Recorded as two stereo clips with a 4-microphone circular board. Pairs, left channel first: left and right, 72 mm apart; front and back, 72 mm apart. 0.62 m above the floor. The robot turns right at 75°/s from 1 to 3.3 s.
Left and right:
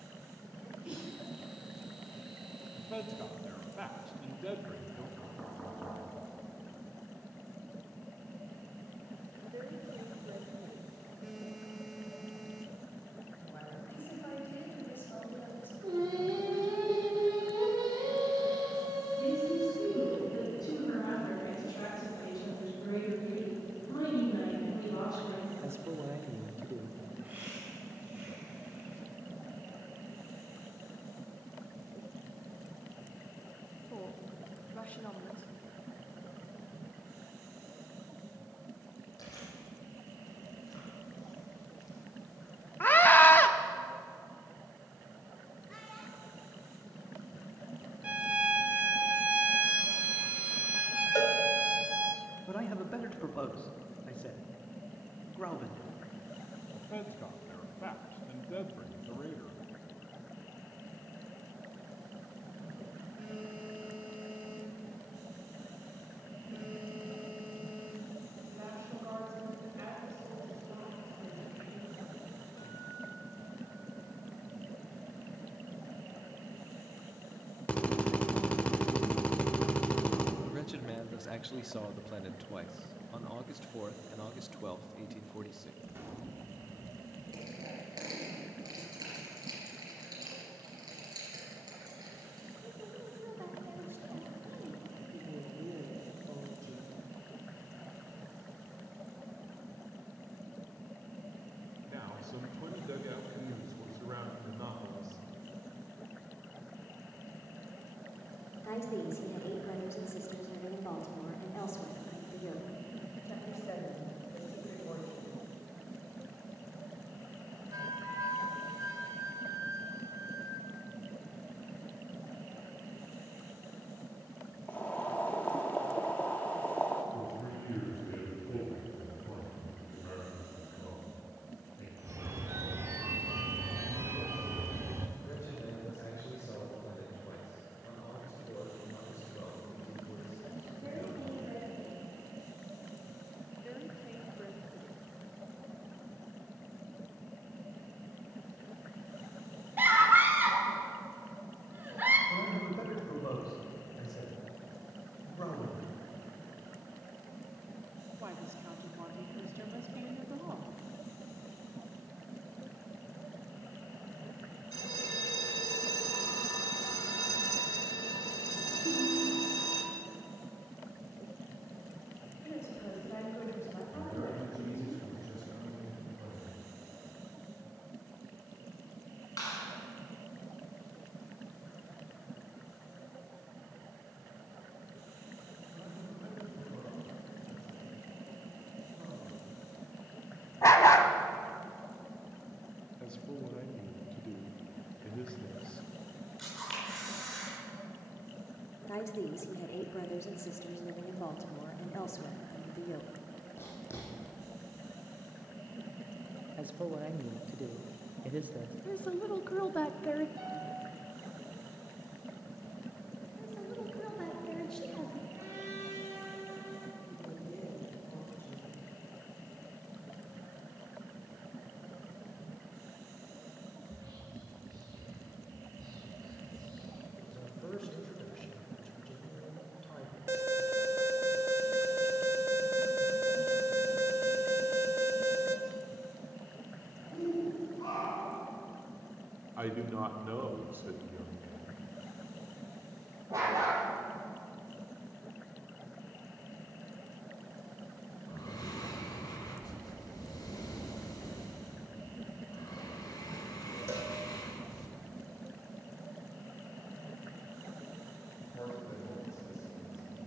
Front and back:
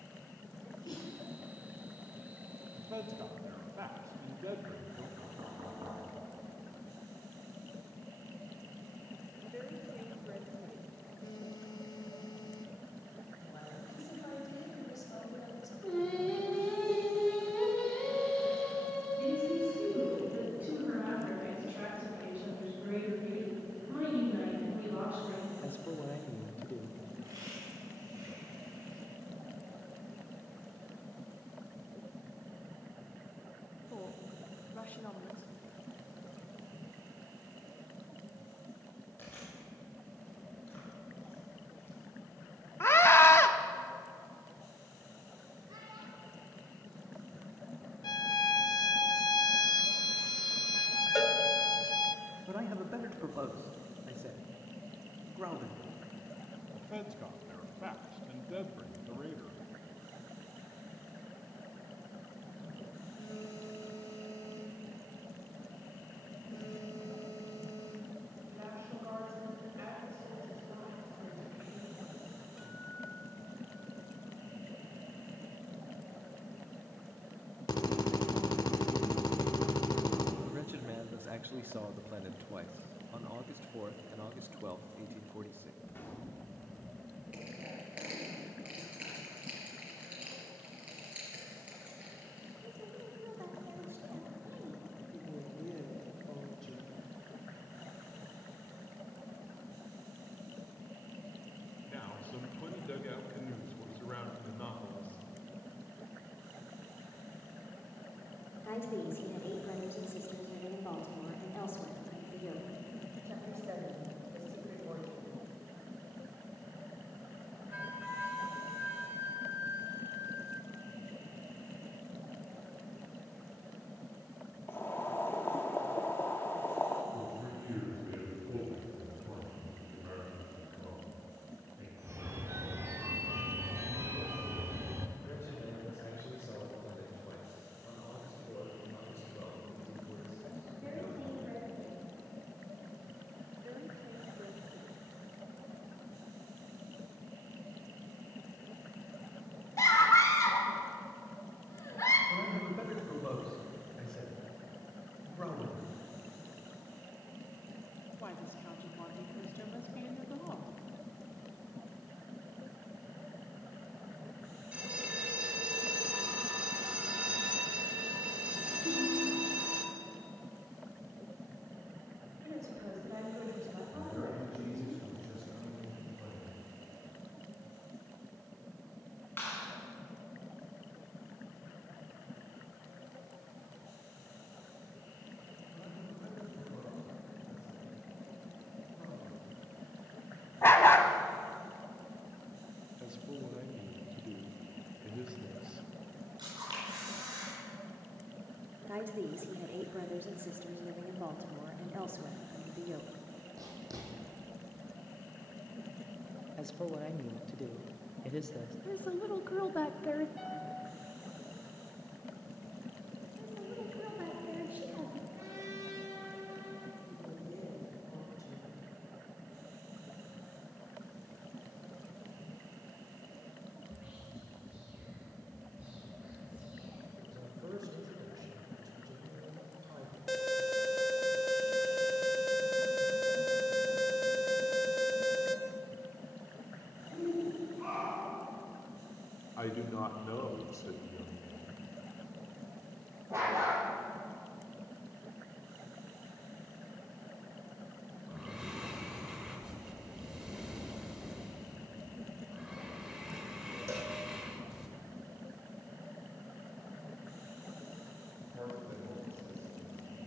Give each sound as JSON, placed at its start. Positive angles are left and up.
{"t": 0.6, "sound": "a sneeze", "azimuth_deg": -15, "distance_m": 7.0}
{"t": 2.8, "sound": "a man speaking", "azimuth_deg": 150, "distance_m": 1.2}
{"t": 5.2, "sound": "knocking", "azimuth_deg": 175, "distance_m": 4.0}
{"t": 9.5, "sound": "a woman speaking", "azimuth_deg": -95, "distance_m": 1.7}
{"t": 11.2, "sound": "a phone buzzing", "azimuth_deg": 0, "distance_m": 0.8}
{"t": 13.4, "sound": "a woman speaking", "azimuth_deg": 30, "distance_m": 3.5}
{"t": 15.8, "sound": "singing", "azimuth_deg": -80, "distance_m": 3.5}
{"t": 19.2, "sound": "a woman speaking", "azimuth_deg": 110, "distance_m": 6.5}
{"t": 25.6, "sound": "a man speaking", "azimuth_deg": -55, "distance_m": 0.9}
{"t": 27.2, "sound": "laughter", "azimuth_deg": -155, "distance_m": 2.5}
{"t": 33.9, "sound": "a woman speaking", "azimuth_deg": 45, "distance_m": 0.7}
{"t": 39.2, "sound": "chewing", "azimuth_deg": 65, "distance_m": 5.0}
{"t": 42.8, "sound": "a scream", "azimuth_deg": 40, "distance_m": 0.9}
{"t": 45.7, "sound": "a child speaking", "azimuth_deg": 175, "distance_m": 2.5}
{"t": 48.0, "sound": "a violin", "azimuth_deg": -15, "distance_m": 0.6}
{"t": 51.1, "sound": "a cowbell", "azimuth_deg": 95, "distance_m": 1.6}
{"t": 52.5, "sound": "a man speaking", "azimuth_deg": 150, "distance_m": 1.0}
{"t": 56.7, "sound": "a man speaking", "azimuth_deg": 110, "distance_m": 0.7}
{"t": 63.1, "sound": "a phone buzzing", "azimuth_deg": -15, "distance_m": 4.0}
{"t": 68.5, "sound": "a woman speaking", "azimuth_deg": -130, "distance_m": 2.5}
{"t": 72.6, "sound": "a guitar", "azimuth_deg": 100, "distance_m": 2.5}
{"t": 77.7, "sound": "a drill", "azimuth_deg": 20, "distance_m": 0.7}
{"t": 80.4, "sound": "a man speaking", "azimuth_deg": -170, "distance_m": 0.6}
{"t": 85.8, "sound": "a gunshot", "azimuth_deg": -50, "distance_m": 1.7}
{"t": 87.3, "sound": "crushing", "azimuth_deg": -110, "distance_m": 5.0}
{"t": 92.6, "sound": "a woman speaking", "azimuth_deg": -135, "distance_m": 2.0}
{"t": 95.1, "sound": "a woman speaking", "azimuth_deg": -75, "distance_m": 1.3}
{"t": 101.9, "sound": "a man speaking", "azimuth_deg": -65, "distance_m": 1.5}
{"t": 108.6, "sound": "a woman speaking", "azimuth_deg": 50, "distance_m": 2.0}
{"t": 113.2, "sound": "a woman speaking", "azimuth_deg": 135, "distance_m": 3.0}
{"t": 117.7, "sound": "a flute", "azimuth_deg": -115, "distance_m": 2.0}
{"t": 124.7, "sound": "boiling", "azimuth_deg": 40, "distance_m": 1.2}
{"t": 127.1, "sound": "a man speaking", "azimuth_deg": 130, "distance_m": 7.5}
{"t": 132.0, "sound": "a phone ringing", "azimuth_deg": -135, "distance_m": 1.0}
{"t": 135.2, "sound": "a man speaking", "azimuth_deg": 50, "distance_m": 2.5}
{"t": 140.8, "sound": "a woman speaking", "azimuth_deg": -120, "distance_m": 5.5}
{"t": 143.6, "sound": "a woman speaking", "azimuth_deg": -175, "distance_m": 1.2}
{"t": 149.8, "sound": "a scream", "azimuth_deg": -35, "distance_m": 2.5}
{"t": 152.3, "sound": "a man speaking", "azimuth_deg": 80, "distance_m": 3.0}
{"t": 158.2, "sound": "a woman speaking", "azimuth_deg": -50, "distance_m": 1.2}
{"t": 164.7, "sound": "a bell", "azimuth_deg": 110, "distance_m": 1.4}
{"t": 168.8, "sound": "a ringtone", "azimuth_deg": -160, "distance_m": 1.3}
{"t": 172.4, "sound": "a woman speaking", "azimuth_deg": 140, "distance_m": 3.5}
{"t": 173.9, "sound": "a man speaking", "azimuth_deg": -100, "distance_m": 3.0}
{"t": 179.4, "sound": "a clap", "azimuth_deg": 60, "distance_m": 5.5}
{"t": 185.7, "sound": "a man speaking", "azimuth_deg": -45, "distance_m": 3.5}
{"t": 190.6, "sound": "a dog barking", "azimuth_deg": 55, "distance_m": 1.0}
{"t": 193.0, "sound": "a man speaking", "azimuth_deg": 135, "distance_m": 0.8}
{"t": 196.4, "sound": "a camera shutter", "azimuth_deg": 175, "distance_m": 7.0}
{"t": 198.9, "sound": "a woman speaking", "azimuth_deg": 130, "distance_m": 1.1}
{"t": 203.6, "sound": "writing", "azimuth_deg": 145, "distance_m": 3.5}
{"t": 206.6, "sound": "a man speaking", "azimuth_deg": -70, "distance_m": 0.5}
{"t": 208.8, "sound": "a woman speaking", "azimuth_deg": 40, "distance_m": 0.6}
{"t": 210.4, "sound": "a piano", "azimuth_deg": -90, "distance_m": 5.0}
{"t": 213.4, "sound": "a woman speaking", "azimuth_deg": 160, "distance_m": 1.2}
{"t": 215.3, "sound": "a trumpet", "azimuth_deg": -135, "distance_m": 4.0}
{"t": 217.0, "sound": "a woman speaking", "azimuth_deg": 35, "distance_m": 4.0}
{"t": 223.8, "sound": "whispering", "azimuth_deg": -110, "distance_m": 5.5}
{"t": 227.2, "sound": "a man speaking", "azimuth_deg": 170, "distance_m": 2.5}
{"t": 230.3, "sound": "an alarm", "azimuth_deg": -90, "distance_m": 1.0}
{"t": 237.1, "sound": "a shout", "azimuth_deg": 105, "distance_m": 5.5}
{"t": 239.6, "sound": "a man speaking", "azimuth_deg": -35, "distance_m": 1.1}
{"t": 243.3, "sound": "a dog barking", "azimuth_deg": -130, "distance_m": 5.5}
{"t": 248.3, "sound": "breathing", "azimuth_deg": 100, "distance_m": 1.7}
{"t": 253.9, "sound": "a cowbell", "azimuth_deg": -135, "distance_m": 1.7}
{"t": 258.4, "sound": "a man speaking", "azimuth_deg": 130, "distance_m": 3.5}